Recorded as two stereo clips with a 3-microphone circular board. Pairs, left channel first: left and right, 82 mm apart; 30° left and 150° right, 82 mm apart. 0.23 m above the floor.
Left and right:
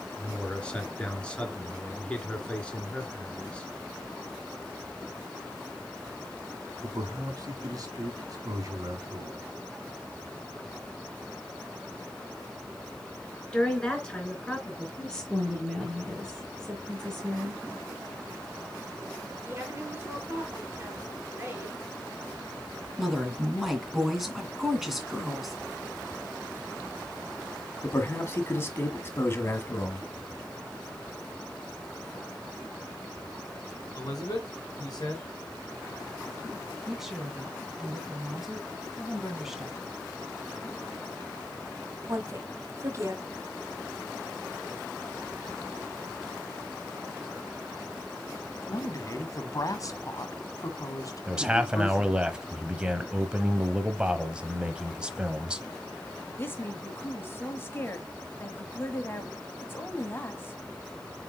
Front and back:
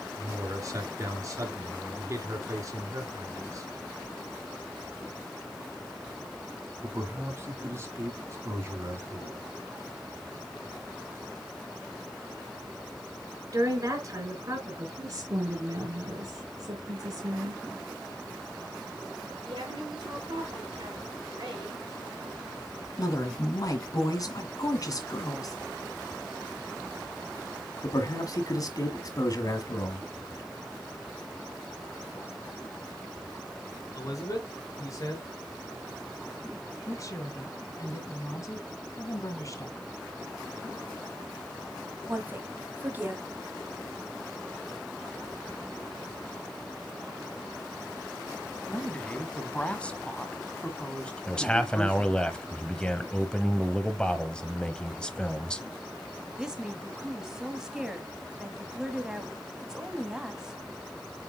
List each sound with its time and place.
0.2 s a man speaking: 165° left, 2.5 m
6.8 s a man speaking: 105° right, 2.5 m
13.5 s a woman speaking: 170° left, 3.5 m
15.0 s a woman speaking: 170° left, 2.5 m
19.4 s a woman speaking: 150° right, 4.5 m
23.0 s a woman speaking: 5° right, 2.5 m
27.8 s a man speaking: 40° left, 1.7 m
34.0 s a man speaking: 60° left, 1.7 m
36.9 s a woman speaking: 5° right, 2.5 m
42.0 s a woman speaking: 105° right, 1.5 m
48.7 s a woman speaking: 100° left, 1.4 m
51.3 s a man speaking: 30° right, 1.0 m
56.4 s a woman speaking: 130° left, 1.5 m